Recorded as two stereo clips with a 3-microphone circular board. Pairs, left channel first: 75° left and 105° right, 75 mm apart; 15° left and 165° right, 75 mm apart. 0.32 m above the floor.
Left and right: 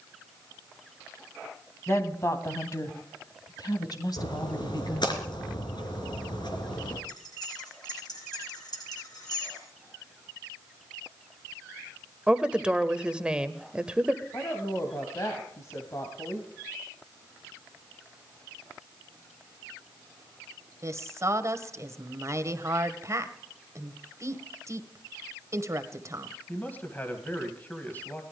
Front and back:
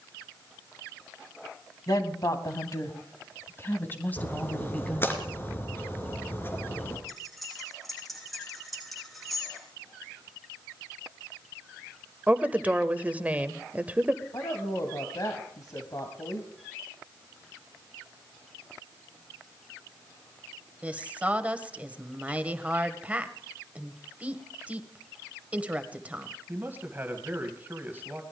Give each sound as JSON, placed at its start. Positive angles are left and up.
{"t": 1.9, "sound": "a woman speaking", "azimuth_deg": 25, "distance_m": 2.5}
{"t": 4.2, "sound": "a splash", "azimuth_deg": 75, "distance_m": 3.0}
{"t": 7.1, "sound": "cutlery clinking", "azimuth_deg": 105, "distance_m": 8.5}
{"t": 12.3, "sound": "a woman speaking", "azimuth_deg": -155, "distance_m": 0.9}
{"t": 14.3, "sound": "a woman speaking", "azimuth_deg": 35, "distance_m": 2.0}
{"t": 20.8, "sound": "a woman speaking", "azimuth_deg": -105, "distance_m": 1.6}
{"t": 26.5, "sound": "a man speaking", "azimuth_deg": 135, "distance_m": 2.0}